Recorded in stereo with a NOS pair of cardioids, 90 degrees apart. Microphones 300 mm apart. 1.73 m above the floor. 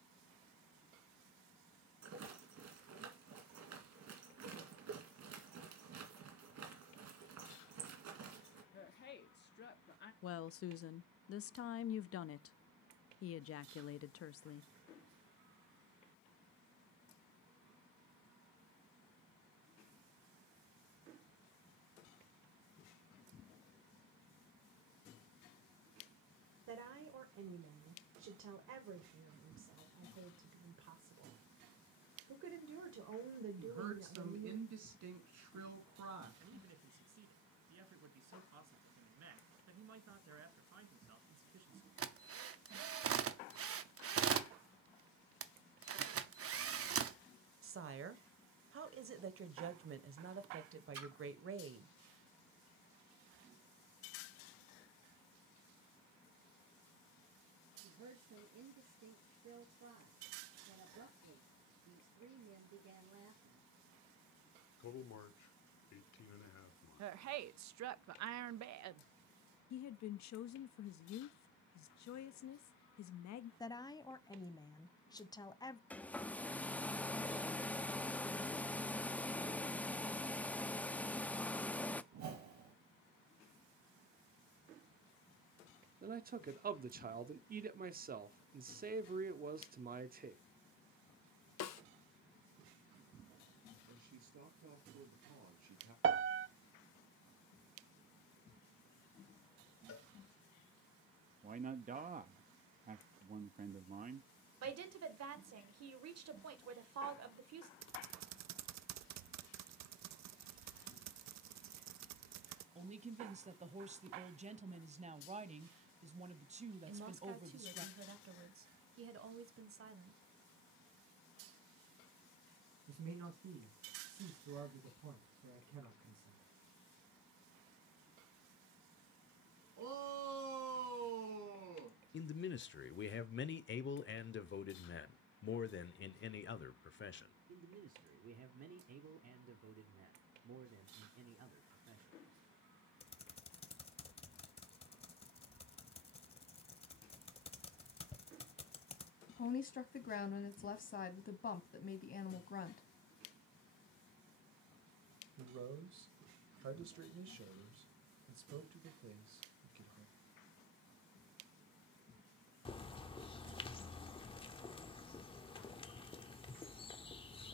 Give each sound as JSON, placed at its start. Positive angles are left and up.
{"t": 2.0, "sound": "a rattle", "azimuth_deg": -65, "distance_m": 2.5}
{"t": 8.7, "sound": "a woman speaking", "azimuth_deg": 35, "distance_m": 0.7}
{"t": 10.2, "sound": "a woman speaking", "azimuth_deg": 50, "distance_m": 0.6}
{"t": 26.7, "sound": "a woman speaking", "azimuth_deg": -70, "distance_m": 1.9}
{"t": 33.6, "sound": "a woman speaking", "azimuth_deg": -70, "distance_m": 3.0}
{"t": 36.4, "sound": "a man speaking", "azimuth_deg": -60, "distance_m": 2.5}
{"t": 42.0, "sound": "a drill", "azimuth_deg": -50, "distance_m": 0.9}
{"t": 47.6, "sound": "a woman speaking", "azimuth_deg": -45, "distance_m": 1.2}
{"t": 50.9, "sound": "a splash", "azimuth_deg": -65, "distance_m": 1.7}
{"t": 57.8, "sound": "a woman speaking", "azimuth_deg": -70, "distance_m": 3.5}
{"t": 64.8, "sound": "a man speaking", "azimuth_deg": 65, "distance_m": 1.3}
{"t": 67.0, "sound": "a woman speaking", "azimuth_deg": -70, "distance_m": 0.6}
{"t": 69.7, "sound": "a woman speaking", "azimuth_deg": 65, "distance_m": 0.7}
{"t": 73.6, "sound": "a woman speaking", "azimuth_deg": 15, "distance_m": 1.0}
{"t": 75.9, "sound": "a hair dryer", "azimuth_deg": 5, "distance_m": 0.5}
{"t": 82.1, "sound": "a whoosh", "azimuth_deg": -70, "distance_m": 2.5}
{"t": 86.0, "sound": "a man speaking", "azimuth_deg": -30, "distance_m": 0.8}
{"t": 91.6, "sound": "a snare drum", "azimuth_deg": 60, "distance_m": 0.9}
{"t": 93.9, "sound": "a man speaking", "azimuth_deg": -70, "distance_m": 3.0}
{"t": 96.0, "sound": "a piano", "azimuth_deg": -45, "distance_m": 0.6}
{"t": 99.9, "sound": "a cowbell", "azimuth_deg": 65, "distance_m": 1.3}
{"t": 101.4, "sound": "a man speaking", "azimuth_deg": -25, "distance_m": 0.5}
{"t": 104.6, "sound": "a woman speaking", "azimuth_deg": -60, "distance_m": 1.5}
{"t": 107.8, "sound": "typing on a keyboard", "azimuth_deg": -65, "distance_m": 0.5}
{"t": 112.8, "sound": "a woman speaking", "azimuth_deg": -20, "distance_m": 1.0}
{"t": 116.9, "sound": "a woman speaking", "azimuth_deg": -45, "distance_m": 1.3}
{"t": 122.9, "sound": "a man speaking", "azimuth_deg": -65, "distance_m": 2.5}
{"t": 129.8, "sound": "a shout", "azimuth_deg": -70, "distance_m": 3.0}
{"t": 132.1, "sound": "a man speaking", "azimuth_deg": 40, "distance_m": 0.9}
{"t": 137.5, "sound": "a man speaking", "azimuth_deg": -55, "distance_m": 1.2}
{"t": 143.0, "sound": "typing on a keyboard", "azimuth_deg": 20, "distance_m": 1.0}
{"t": 149.3, "sound": "a woman speaking", "azimuth_deg": 35, "distance_m": 1.1}
{"t": 155.4, "sound": "a man speaking", "azimuth_deg": -70, "distance_m": 2.0}
{"t": 162.7, "sound": "a bird", "azimuth_deg": 15, "distance_m": 0.7}